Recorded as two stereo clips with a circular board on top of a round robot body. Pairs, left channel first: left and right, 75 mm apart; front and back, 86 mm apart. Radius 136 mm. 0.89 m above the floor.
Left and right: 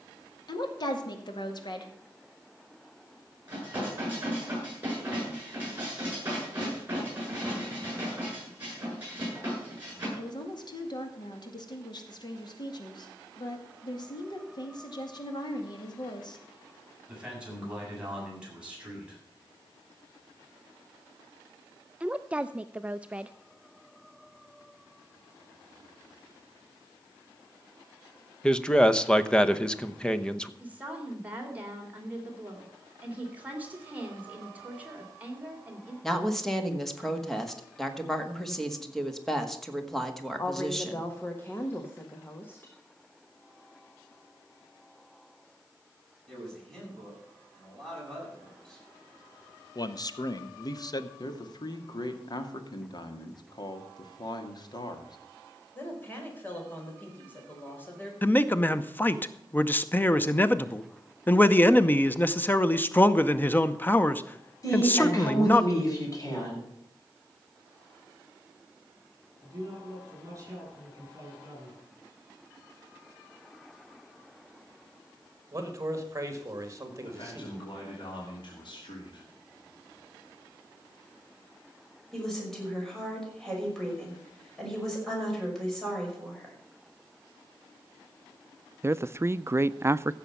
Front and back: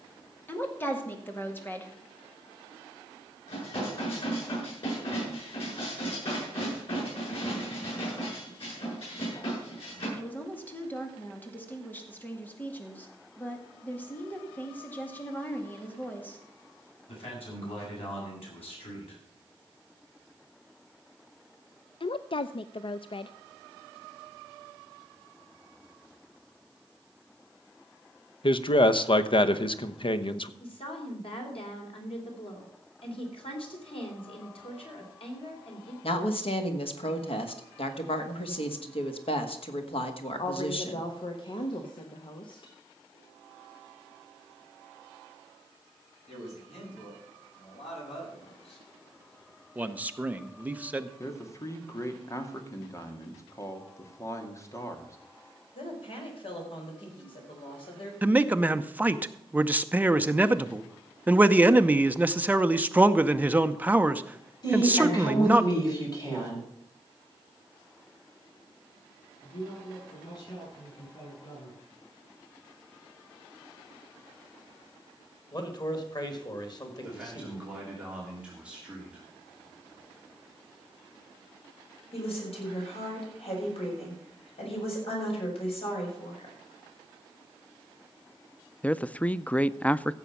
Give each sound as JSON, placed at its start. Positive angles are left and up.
{"t": 0.5, "sound": "a woman speaking", "azimuth_deg": 70, "distance_m": 2.0}
{"t": 3.5, "sound": "dishes clattering", "azimuth_deg": -20, "distance_m": 9.0}
{"t": 10.2, "sound": "a woman speaking", "azimuth_deg": 70, "distance_m": 2.5}
{"t": 17.1, "sound": "a man speaking", "azimuth_deg": -10, "distance_m": 7.5}
{"t": 22.0, "sound": "a woman speaking", "azimuth_deg": -15, "distance_m": 0.5}
{"t": 28.4, "sound": "a man speaking", "azimuth_deg": 10, "distance_m": 1.0}
{"t": 30.6, "sound": "a woman speaking", "azimuth_deg": -20, "distance_m": 3.0}
{"t": 36.0, "sound": "a woman speaking", "azimuth_deg": 5, "distance_m": 1.8}
{"t": 40.4, "sound": "a woman speaking", "azimuth_deg": 25, "distance_m": 1.5}
{"t": 46.3, "sound": "a man speaking", "azimuth_deg": 5, "distance_m": 8.5}
{"t": 49.8, "sound": "a man speaking", "azimuth_deg": 110, "distance_m": 1.1}
{"t": 51.2, "sound": "a man speaking", "azimuth_deg": 60, "distance_m": 1.9}
{"t": 55.8, "sound": "a woman speaking", "azimuth_deg": 25, "distance_m": 4.5}
{"t": 58.2, "sound": "a man speaking", "azimuth_deg": 130, "distance_m": 0.9}
{"t": 64.6, "sound": "a woman speaking", "azimuth_deg": 45, "distance_m": 6.0}
{"t": 69.4, "sound": "a man speaking", "azimuth_deg": -35, "distance_m": 9.0}
{"t": 75.5, "sound": "a man speaking", "azimuth_deg": -40, "distance_m": 2.5}
{"t": 77.0, "sound": "a man speaking", "azimuth_deg": 100, "distance_m": 3.0}
{"t": 82.1, "sound": "a woman speaking", "azimuth_deg": 5, "distance_m": 5.5}
{"t": 88.8, "sound": "a man speaking", "azimuth_deg": -65, "distance_m": 0.6}